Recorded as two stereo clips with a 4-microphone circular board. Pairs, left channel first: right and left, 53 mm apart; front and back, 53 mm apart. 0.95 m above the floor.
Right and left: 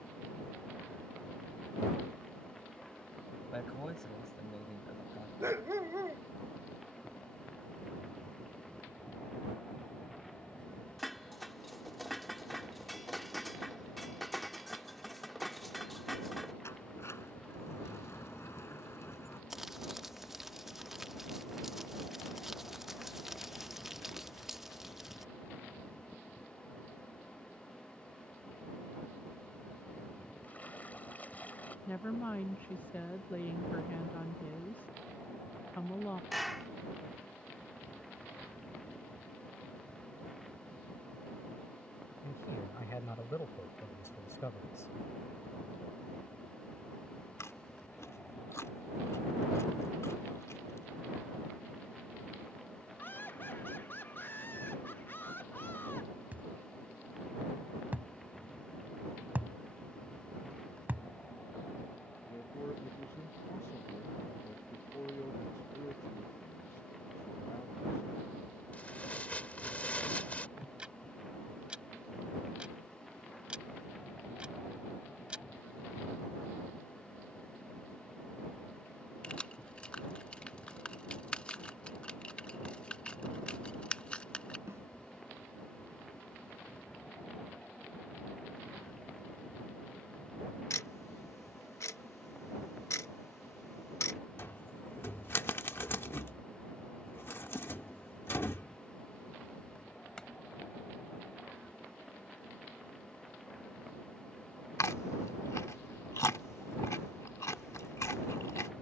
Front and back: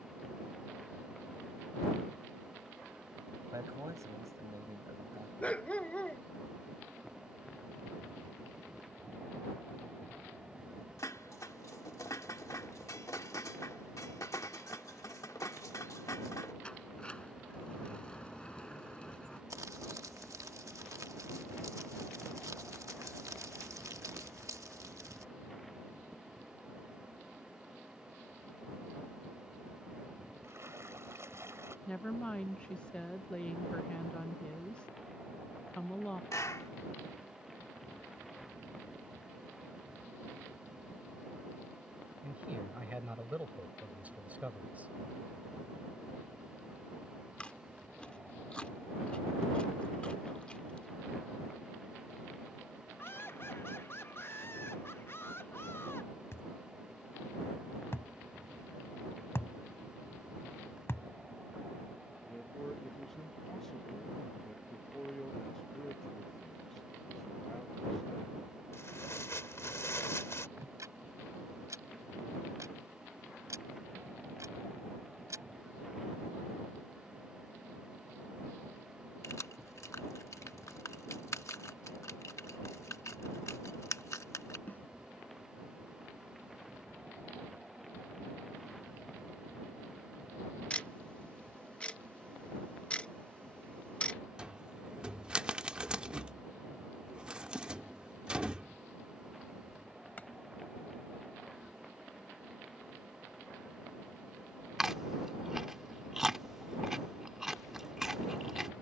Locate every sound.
3.5 s a man speaking: 170° right
5.4 s a dog barking: 65° left
11.0 s dishes clattering: straight ahead
16.6 s a sliding door: 65° right
19.5 s crumpling: 175° left
30.4 s a splash: 145° right
31.9 s a woman speaking: 60° right
36.3 s a clap: 5° left
42.2 s a man speaking: 115° right
47.4 s chewing: 70° right
53.0 s laughter: 40° right
56.3 s a thud: 35° left
62.3 s a man speaking: 80° right
68.7 s tearing paper: 30° right
70.6 s ticking: 165° left
79.2 s keys jangling: 20° right
84.7 s a snare drum: 60° left
90.7 s ticking: 65° right
94.4 s a cupboard door: 110° right
100.2 s chopping: 25° right
104.8 s chewing: 95° right